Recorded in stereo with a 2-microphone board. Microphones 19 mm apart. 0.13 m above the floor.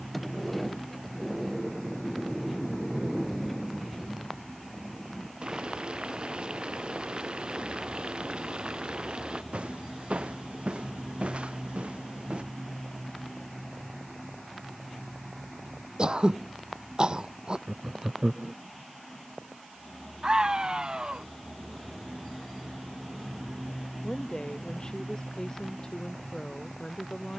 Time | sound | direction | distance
0.1 | a sliding door | 5° left (ahead or behind) | ?
5.4 | boiling | 55° right (ahead or behind) | ?
9.5 | footsteps | 75° right (ahead or behind) | ?
16.0 | throat clearing | 45° right (ahead or behind) | ?
17.7 | laughter | 25° right (ahead or behind) | ?
20.2 | a scream | 40° right (ahead or behind) | ?
24.0 | a woman speaking | 45° left (ahead or behind) | ?